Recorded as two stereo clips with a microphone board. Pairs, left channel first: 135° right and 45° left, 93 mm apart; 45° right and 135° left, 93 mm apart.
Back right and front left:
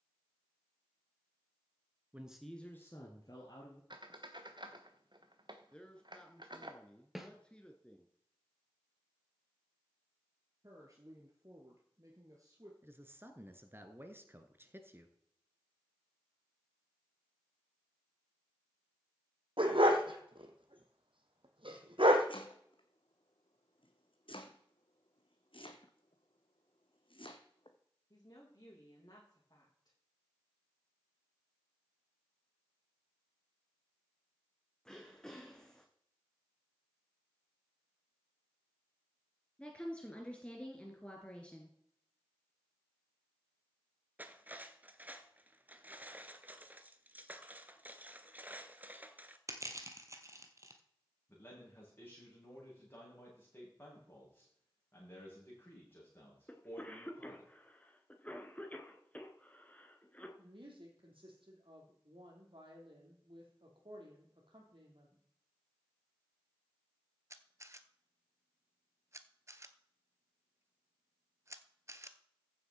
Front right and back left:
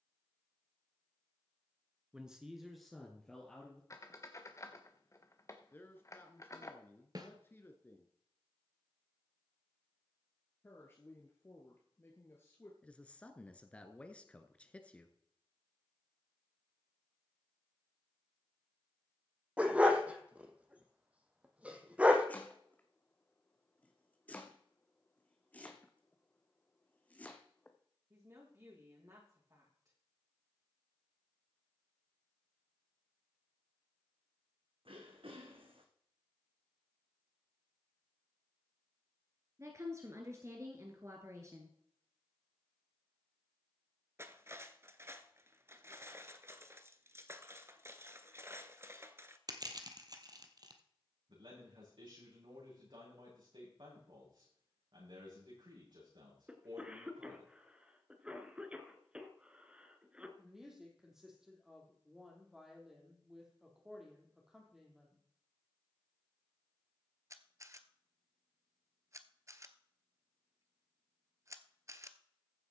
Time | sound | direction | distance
2.1 | a man speaking | 80° left | 1.4 m
3.9 | a squeak | 10° left | 1.5 m
5.7 | a man speaking | 70° right | 1.2 m
7.2 | a snare drum | 135° left | 1.5 m
10.6 | a woman speaking | 10° left | 1.5 m
12.8 | a man speaking | 20° left | 1.2 m
19.6 | a dog barking | 60° left | 1.6 m
22.3 | chopping | 120° right | 1.4 m
28.1 | a woman speaking | 175° right | 5 m
34.9 | throat clearing | 145° left | 1.8 m
39.6 | a woman speaking | 160° left | 1.4 m
44.2 | cutlery clinking | 105° left | 0.8 m
49.5 | crushing | 100° left | 1.3 m
51.3 | a man speaking | 165° left | 7.5 m
56.5 | a cough | 170° right | 1.4 m
60.4 | a woman speaking | 50° left | 3.5 m
67.3 | a camera shutter | 95° left | 0.7 m